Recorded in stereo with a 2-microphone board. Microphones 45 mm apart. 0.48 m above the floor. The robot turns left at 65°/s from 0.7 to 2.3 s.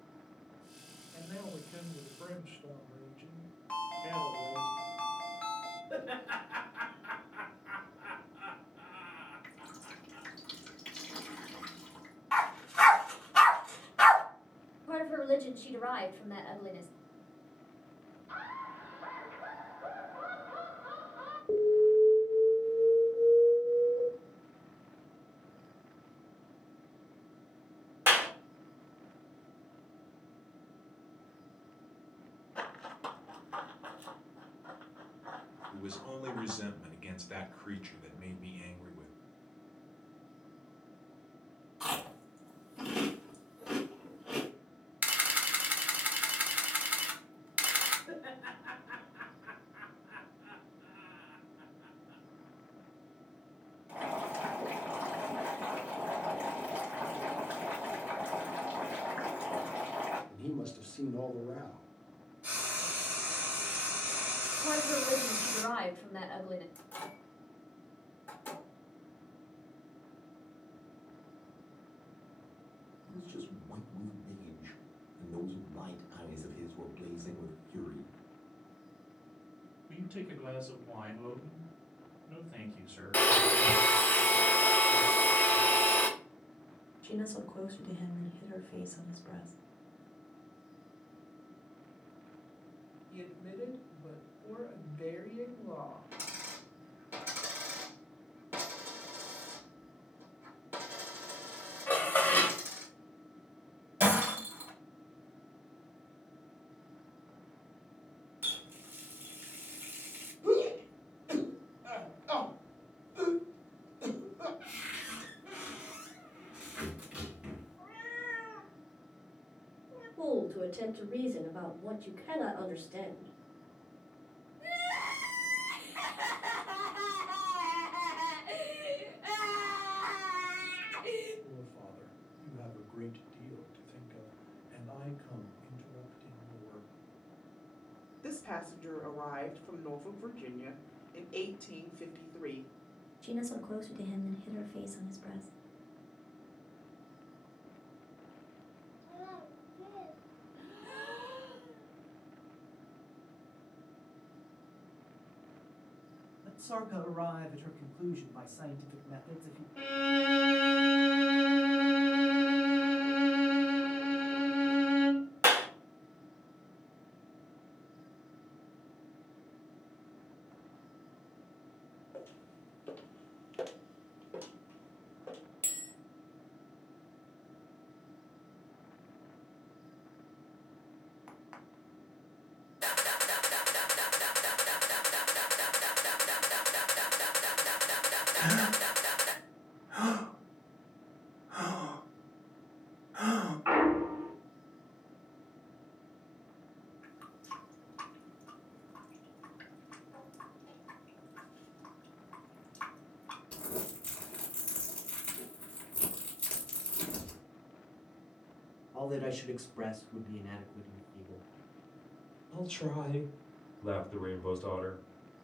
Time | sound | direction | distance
1.1 | a man speaking | 10° left (ahead or behind) | 0.7 m
3.7 | a ringtone | 25° left (ahead or behind) | 1.6 m
5.9 | laughter | 30° right (ahead or behind) | 1.5 m
9.4 | dripping | 10° left (ahead or behind) | 1.6 m
12.3 | a dog barking | 10° left (ahead or behind) | 1.1 m
14.9 | a woman speaking | 45° left (ahead or behind) | 1.0 m
18.3 | laughter | 55° right (ahead or behind) | 2.5 m
21.5 | an alarm | 15° left (ahead or behind) | 1.6 m
28.1 | a clap | 70° right (ahead or behind) | 2.5 m
32.5 | running footsteps | 25° left (ahead or behind) | 0.5 m
35.7 | a man speaking | 20° right (ahead or behind) | 0.7 m
41.8 | chewing | 15° right (ahead or behind) | 1.0 m
45.0 | a camera shutter | 35° right (ahead or behind) | 0.6 m
48.1 | laughter | 55° right (ahead or behind) | 2 m
53.9 | boiling | 35° right (ahead or behind) | 1.9 m
60.3 | a man speaking | 20° left (ahead or behind) | 0.9 m
62.4 | frying | 40° right (ahead or behind) | 1.9 m
64.6 | a woman speaking | 30° left (ahead or behind) | 0.8 m
66.8 | a microwave | 40° left (ahead or behind) | 0.8 m
73.1 | a man speaking | 65° right (ahead or behind) | 2.0 m
79.9 | a man speaking | 35° right (ahead or behind) | 1.0 m
83.1 | a blender | 45° left (ahead or behind) | 0.6 m
87.0 | a woman speaking | 45° left (ahead or behind) | 1.0 m
93.1 | a woman speaking | 35° left (ahead or behind) | 1.0 m
96.1 | a dropped coin | 60° right (ahead or behind) | 1.9 m
101.9 | dishes clattering | 45° left (ahead or behind) | 1.0 m
104.0 | breaking glass | 60° right (ahead or behind) | 2 m
108.4 | a running tap | 55° right (ahead or behind) | 0.8 m
110.4 | a shout | 65° right (ahead or behind) | 2 m
114.6 | a cupboard door | 30° right (ahead or behind) | 1.5 m
117.8 | a cat meowing | 45° left (ahead or behind) | 0.9 m
120.2 | a woman speaking | 45° right (ahead or behind) | 1.4 m
124.6 | crying | 85° right | 1.6 m
131.4 | a man speaking | 35° left (ahead or behind) | 1.0 m
138.2 | a woman speaking | 30° left (ahead or behind) | 0.9 m
143.2 | a woman speaking | 5° right (ahead or behind) | 1.0 m
149.0 | a child speaking | 70° right (ahead or behind) | 2.0 m
150.5 | a gasp | 55° right (ahead or behind) | 1.3 m
156.4 | a man speaking | 60° right (ahead or behind) | 1.8 m
159.8 | a violin | 30° left (ahead or behind) | 1.2 m
165.4 | a clap | 75° right (ahead or behind) | 1.7 m
172.1 | footsteps | 60° left (ahead or behind) | 0.9 m
175.6 | a bell | 65° left (ahead or behind) | 0.5 m
181.3 | a crack | 25° right (ahead or behind) | 0.7 m
182.8 | a camera shutter | centre (ahead or behind) | 1.5 m
188.3 | a gasp | 35° right (ahead or behind) | 1.7 m
193.7 | a clunk | 80° right | 1.0 m
197.0 | a running tap | 30° left (ahead or behind) | 1.0 m
203.5 | crumpling | 30° left (ahead or behind) | 1.6 m
208.9 | a man speaking | centre (ahead or behind) | 1.0 m
212.5 | a man speaking | 10° left (ahead or behind) | 1.6 m